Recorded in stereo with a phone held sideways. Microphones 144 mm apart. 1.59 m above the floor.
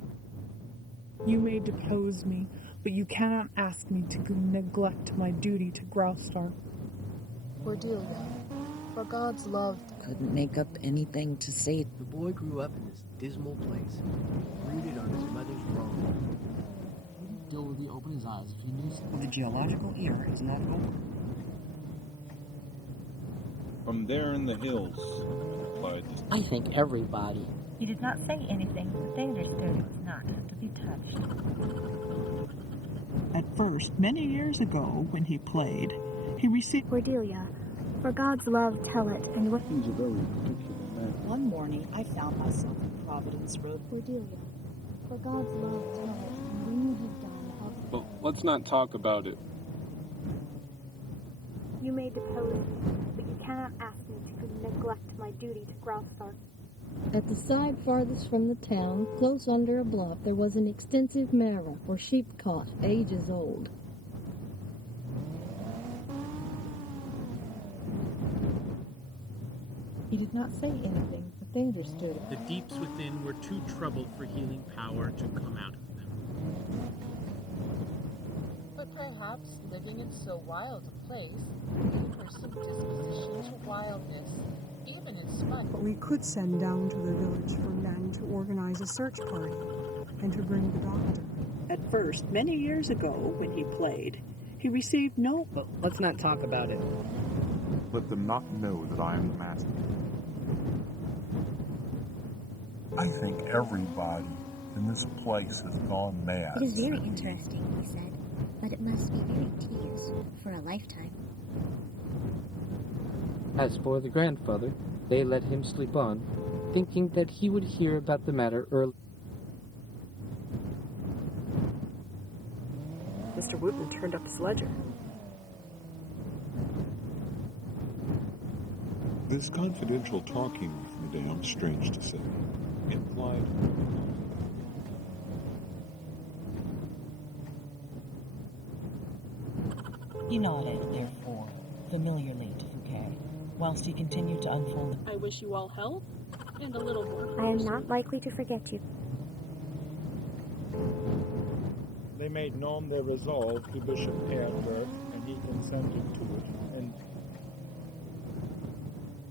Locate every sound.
1.3 s a woman speaking: 65° right (ahead or behind)
7.7 s a woman speaking: 30° left (ahead or behind)
10.0 s a woman speaking: 75° left (ahead or behind)
12.0 s a man speaking: centre (ahead or behind)
17.2 s a man speaking: 35° right (ahead or behind)
19.1 s a man speaking: 65° right (ahead or behind)
23.9 s a man speaking: 50° left (ahead or behind)
26.3 s a man speaking: 35° right (ahead or behind)
27.8 s a woman speaking: 10° right (ahead or behind)
33.3 s a woman speaking: 55° left (ahead or behind)
36.9 s a woman speaking: 15° right (ahead or behind)
39.7 s a man speaking: 45° left (ahead or behind)
41.2 s a woman speaking: 55° right (ahead or behind)
43.9 s a woman speaking: 50° right (ahead or behind)
47.9 s a man speaking: 40° right (ahead or behind)
51.8 s a woman speaking: 15° right (ahead or behind)
57.1 s a woman speaking: 75° left (ahead or behind)
70.1 s a woman speaking: 40° left (ahead or behind)
72.3 s a man speaking: centre (ahead or behind)
78.8 s a woman speaking: 30° left (ahead or behind)
85.7 s a woman speaking: 20° right (ahead or behind)
91.7 s a woman speaking: 75° left (ahead or behind)
95.5 s a man speaking: 65° right (ahead or behind)
97.9 s a man speaking: 25° right (ahead or behind)
103.0 s a man speaking: 20° left (ahead or behind)
106.5 s a woman speaking: 80° right
113.6 s a man speaking: 35° left (ahead or behind)
123.4 s a woman speaking: 15° right (ahead or behind)
129.3 s a man speaking: 60° left (ahead or behind)
140.3 s a woman speaking: 50° left (ahead or behind)
145.1 s a woman speaking: 40° left (ahead or behind)
147.4 s a woman speaking: 15° right (ahead or behind)
152.2 s a man speaking: 60° left (ahead or behind)